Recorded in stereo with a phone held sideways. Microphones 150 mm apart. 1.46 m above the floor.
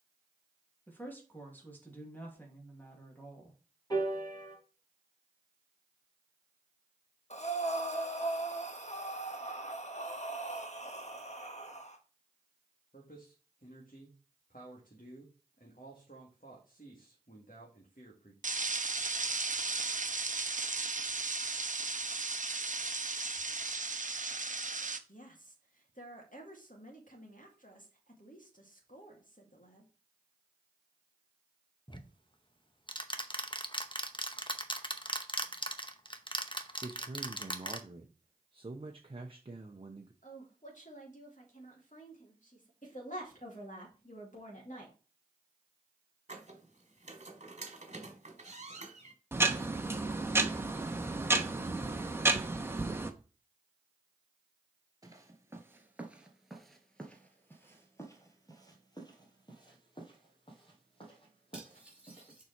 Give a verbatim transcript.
The first course was to do nothing in the matter at all. Purpose, energy, power to do, and all strong thoughts cease when doubt and fear creep. Yes, there are ever so many coming after us, at least a score, said the lad. Returns are moderate. So much cash down when the... Oh, what shall I do if I cannot find him, she said. If the left overlap, you were born at night.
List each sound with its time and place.
0.9 s a woman speaking: 15° left (ahead or behind), 2.5 m
3.9 s a piano: 25° left (ahead or behind), 5 m
7.3 s breathing: 50° left (ahead or behind), 1.0 m
12.9 s a man speaking: 70° left (ahead or behind), 1.7 m
18.4 s frying: 60° right (ahead or behind), 0.7 m
25.1 s a woman speaking: 60° left (ahead or behind), 2 m
31.9 s ticking: 35° left (ahead or behind), 0.8 m
36.8 s a man speaking: 35° right (ahead or behind), 0.8 m
40.2 s a woman speaking: 60° left (ahead or behind), 2.5 m
42.8 s a woman speaking: 60° left (ahead or behind), 2.5 m
46.3 s a squeak: 50° right (ahead or behind), 1.7 m
49.3 s ticking: 15° right (ahead or behind), 0.8 m
55.0 s footsteps: 25° right (ahead or behind), 1.5 m; by 62.4 s 40° left (ahead or behind), 3.5 m
61.5 s cutlery clinking: 5° right (ahead or behind), 4 m